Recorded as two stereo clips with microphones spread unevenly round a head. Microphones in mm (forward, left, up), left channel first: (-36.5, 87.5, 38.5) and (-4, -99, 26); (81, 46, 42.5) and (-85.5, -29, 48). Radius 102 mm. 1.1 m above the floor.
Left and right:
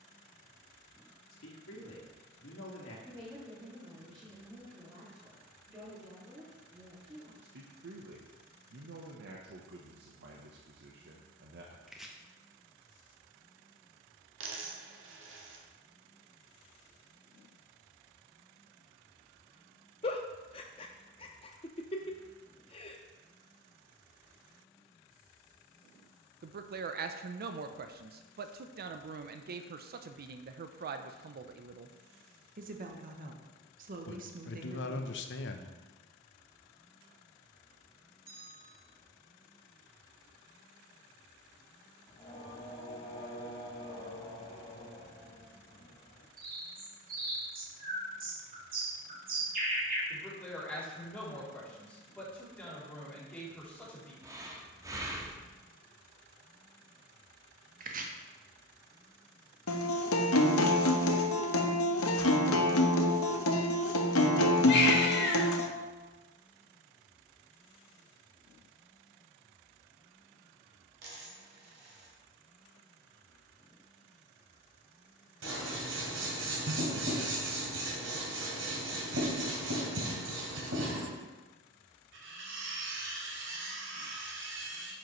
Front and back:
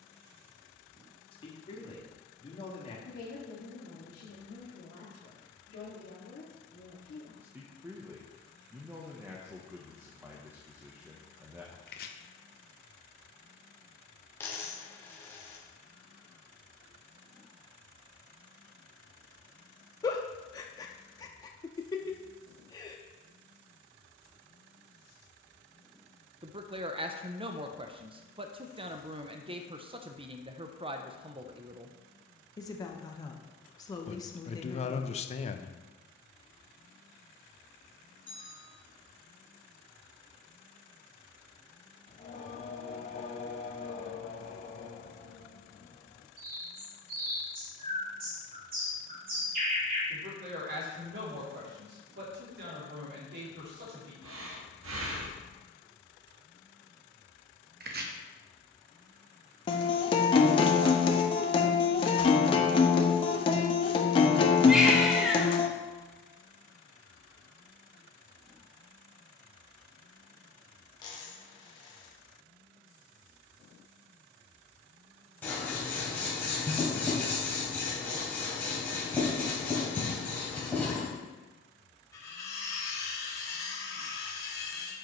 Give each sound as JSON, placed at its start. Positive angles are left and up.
{"t": 1.3, "sound": "a man speaking", "azimuth_deg": 85, "distance_m": 2.0}
{"t": 3.0, "sound": "a woman speaking", "azimuth_deg": -5, "distance_m": 2.5}
{"t": 7.4, "sound": "a man speaking", "azimuth_deg": -75, "distance_m": 0.9}
{"t": 11.9, "sound": "chopping", "azimuth_deg": 5, "distance_m": 0.9}
{"t": 14.4, "sound": "a dropped coin", "azimuth_deg": -55, "distance_m": 1.2}
{"t": 20.0, "sound": "a giggle", "azimuth_deg": 85, "distance_m": 0.6}
{"t": 26.4, "sound": "a man speaking", "azimuth_deg": -95, "distance_m": 0.6}
{"t": 32.6, "sound": "a woman speaking", "azimuth_deg": -40, "distance_m": 0.9}
{"t": 34.0, "sound": "a man speaking", "azimuth_deg": 75, "distance_m": 0.8}
{"t": 38.3, "sound": "a bell", "azimuth_deg": -40, "distance_m": 1.7}
{"t": 42.1, "sound": "singing", "azimuth_deg": 55, "distance_m": 1.1}
{"t": 46.4, "sound": "a bird", "azimuth_deg": -115, "distance_m": 3.0}
{"t": 50.1, "sound": "a man speaking", "azimuth_deg": -175, "distance_m": 3.0}
{"t": 54.2, "sound": "breathing", "azimuth_deg": -155, "distance_m": 1.1}
{"t": 57.8, "sound": "chopping", "azimuth_deg": -120, "distance_m": 1.1}
{"t": 59.7, "sound": "a guitar", "azimuth_deg": 85, "distance_m": 0.9}
{"t": 64.7, "sound": "a baby crying", "azimuth_deg": 120, "distance_m": 1.0}
{"t": 71.0, "sound": "a dropped coin", "azimuth_deg": -45, "distance_m": 2.0}
{"t": 75.4, "sound": "scissors", "azimuth_deg": -55, "distance_m": 2.0}
{"t": 82.1, "sound": "cutlery clinking", "azimuth_deg": -50, "distance_m": 1.9}